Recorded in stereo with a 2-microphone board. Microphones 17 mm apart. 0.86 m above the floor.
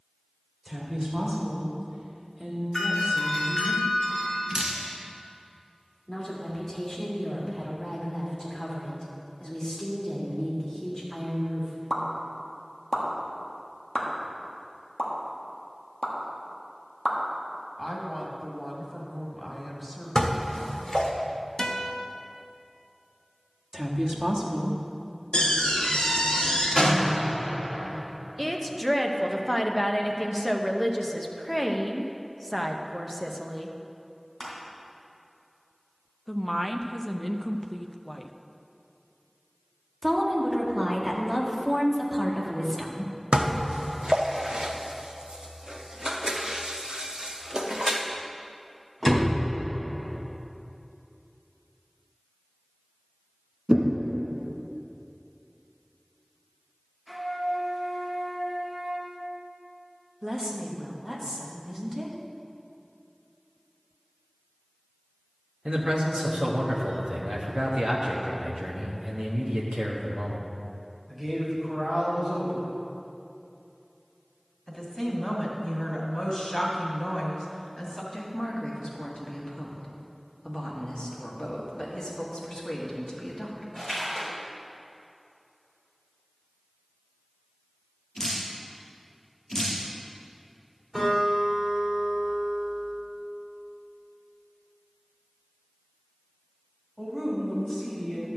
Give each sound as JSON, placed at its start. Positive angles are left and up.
{"t": 0.7, "sound": "a woman speaking", "side_deg": -30, "distance_m": 3.5}
{"t": 2.7, "sound": "a doorbell", "side_deg": 30, "distance_m": 2.5}
{"t": 4.5, "sound": "dripping", "side_deg": -55, "distance_m": 1.6}
{"t": 6.1, "sound": "a woman speaking", "side_deg": 35, "distance_m": 2.5}
{"t": 11.9, "sound": "a pop", "side_deg": 30, "distance_m": 1.5}
{"t": 17.8, "sound": "a woman speaking", "side_deg": 15, "distance_m": 1.6}
{"t": 20.1, "sound": "dishes clattering", "side_deg": 45, "distance_m": 1.4}
{"t": 21.6, "sound": "a guitar", "side_deg": 25, "distance_m": 0.8}
{"t": 23.7, "sound": "a woman speaking", "side_deg": -30, "distance_m": 1.2}
{"t": 25.3, "sound": "a door slam", "side_deg": 65, "distance_m": 1.5}
{"t": 28.4, "sound": "a woman speaking", "side_deg": 20, "distance_m": 0.7}
{"t": 34.4, "sound": "crushing", "side_deg": 5, "distance_m": 3.0}
{"t": 36.3, "sound": "a woman speaking", "side_deg": 25, "distance_m": 0.5}
{"t": 40.0, "sound": "a woman speaking", "side_deg": 10, "distance_m": 1.4}
{"t": 43.3, "sound": "dishes clattering", "side_deg": -60, "distance_m": 0.8}
{"t": 49.0, "sound": "a door slam", "side_deg": 5, "distance_m": 3.5}
{"t": 53.7, "sound": "a thud", "side_deg": 5, "distance_m": 1.6}
{"t": 57.1, "sound": "a flute", "side_deg": 0, "distance_m": 1.0}
{"t": 60.2, "sound": "a woman speaking", "side_deg": -35, "distance_m": 1.3}
{"t": 65.7, "sound": "a man speaking", "side_deg": -65, "distance_m": 1.1}
{"t": 71.1, "sound": "a man speaking", "side_deg": 5, "distance_m": 3.5}
{"t": 74.7, "sound": "a woman speaking", "side_deg": 45, "distance_m": 2.0}
{"t": 78.1, "sound": "a woman speaking", "side_deg": 60, "distance_m": 1.8}
{"t": 83.8, "sound": "a splash", "side_deg": 25, "distance_m": 3.5}
{"t": 88.2, "sound": "dripping", "side_deg": 25, "distance_m": 3.0}
{"t": 91.0, "sound": "a guitar", "side_deg": -5, "distance_m": 3.5}
{"t": 97.0, "sound": "a woman speaking", "side_deg": 10, "distance_m": 4.0}